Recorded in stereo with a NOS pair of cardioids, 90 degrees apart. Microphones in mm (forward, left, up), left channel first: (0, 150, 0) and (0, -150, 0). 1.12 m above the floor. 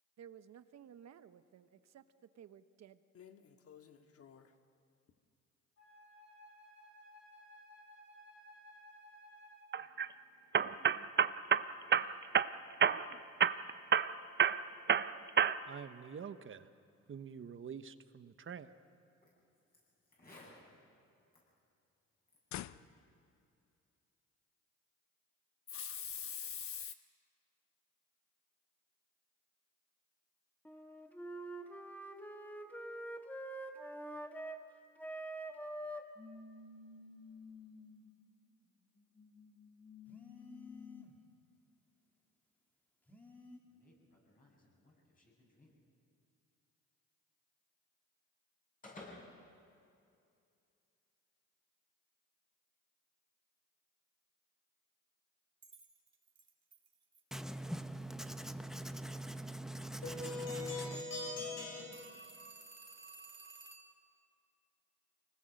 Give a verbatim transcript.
There was nothing the matter with them except that they were dead. And closed in a drawer. I am Nyoka, whom you released from the trap.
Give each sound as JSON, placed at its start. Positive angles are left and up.
{"t": 0.2, "sound": "a woman speaking", "azimuth_deg": -60, "distance_m": 0.9}
{"t": 3.1, "sound": "a drawer", "azimuth_deg": 55, "distance_m": 1.3}
{"t": 5.8, "sound": "a flute", "azimuth_deg": 50, "distance_m": 9.5}
{"t": 9.7, "sound": "hammering", "azimuth_deg": -35, "distance_m": 0.6}
{"t": 15.7, "sound": "a man speaking", "azimuth_deg": -45, "distance_m": 0.9}
{"t": 19.2, "sound": "a zipper", "azimuth_deg": 30, "distance_m": 9.5}
{"t": 22.5, "sound": "a door slam", "azimuth_deg": 70, "distance_m": 0.7}
{"t": 25.7, "sound": "a hiss", "azimuth_deg": 50, "distance_m": 1.2}
{"t": 30.6, "sound": "a flute", "azimuth_deg": 5, "distance_m": 1.5}
{"t": 36.1, "sound": "a pop", "azimuth_deg": 30, "distance_m": 6.5}
{"t": 40.0, "sound": "a phone buzzing", "azimuth_deg": 5, "distance_m": 3.0}
{"t": 43.7, "sound": "a man speaking", "azimuth_deg": 30, "distance_m": 8.5}
{"t": 48.8, "sound": "a door slam", "azimuth_deg": 25, "distance_m": 8.0}
{"t": 55.6, "sound": "keys jangling", "azimuth_deg": -40, "distance_m": 2.5}
{"t": 57.3, "sound": "writing", "azimuth_deg": 0, "distance_m": 0.7}
{"t": 60.0, "sound": "a guitar", "azimuth_deg": 60, "distance_m": 6.5}
{"t": 61.9, "sound": "a phone ringing", "azimuth_deg": -35, "distance_m": 3.0}